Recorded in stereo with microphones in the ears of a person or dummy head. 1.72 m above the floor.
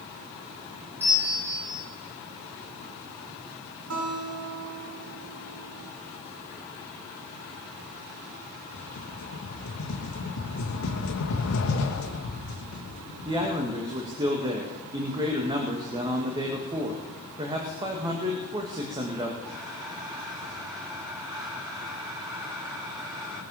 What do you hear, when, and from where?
1.0 s a bell: 15° right (ahead or behind), 2 m
3.9 s a guitar: 80° right, 6.5 m
8.7 s a rattle: 80° left, 2.5 m
13.2 s a man speaking: 20° right (ahead or behind), 1.8 m
19.4 s breathing: 15° right (ahead or behind), 4.5 m